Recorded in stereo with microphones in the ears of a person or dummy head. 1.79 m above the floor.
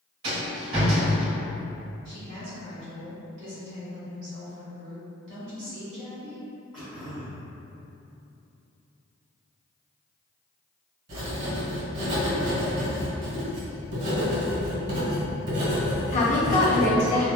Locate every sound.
0.2 s a rattle: 55° right (ahead or behind), 1.9 m
2.0 s a woman speaking: 65° right (ahead or behind), 1.7 m
6.7 s throat clearing: 5° right (ahead or behind), 1.7 m
11.1 s writing: 70° right (ahead or behind), 1.6 m
16.1 s a woman speaking: 35° left (ahead or behind), 0.5 m